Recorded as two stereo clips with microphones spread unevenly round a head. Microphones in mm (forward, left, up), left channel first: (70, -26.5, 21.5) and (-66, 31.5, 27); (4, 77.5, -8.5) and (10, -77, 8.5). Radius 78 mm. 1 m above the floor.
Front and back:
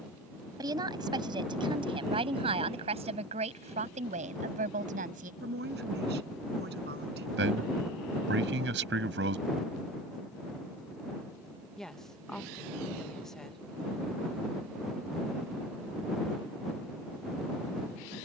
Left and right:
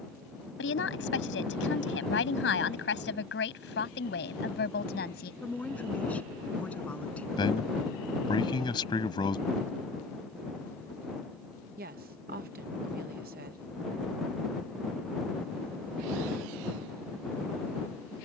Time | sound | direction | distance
0.6 | a woman speaking | 90° left | ?
5.4 | a woman speaking | 175° left | ?
7.4 | a man speaking | 155° left | ?
11.8 | a woman speaking | 105° right | ?